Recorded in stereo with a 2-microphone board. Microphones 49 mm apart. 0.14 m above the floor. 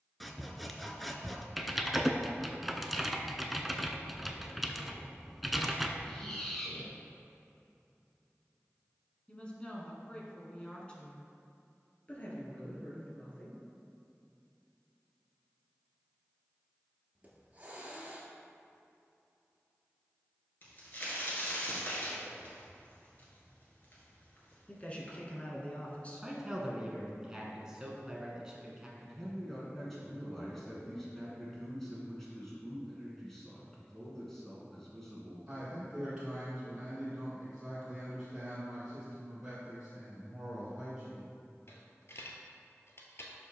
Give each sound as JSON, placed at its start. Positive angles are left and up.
{"t": 0.2, "sound": "sawing", "side_deg": 0, "distance_m": 0.6}
{"t": 1.6, "sound": "typing on a keyboard", "side_deg": 0, "distance_m": 0.5}
{"t": 6.0, "sound": "a squeak", "side_deg": 10, "distance_m": 1.2}
{"t": 9.3, "sound": "a woman speaking", "side_deg": 20, "distance_m": 1.2}
{"t": 12.1, "sound": "a woman speaking", "side_deg": 25, "distance_m": 1.9}
{"t": 17.1, "sound": "a hiss", "side_deg": -30, "distance_m": 1.4}
{"t": 20.6, "sound": "a crack", "side_deg": 40, "distance_m": 2.0}
{"t": 24.7, "sound": "a man speaking", "side_deg": 25, "distance_m": 1.3}
{"t": 26.2, "sound": "a man speaking", "side_deg": -15, "distance_m": 1.2}
{"t": 29.0, "sound": "a man speaking", "side_deg": 5, "distance_m": 1.8}
{"t": 35.5, "sound": "a man speaking", "side_deg": -10, "distance_m": 2.5}
{"t": 41.7, "sound": "a dropped coin", "side_deg": 55, "distance_m": 1.1}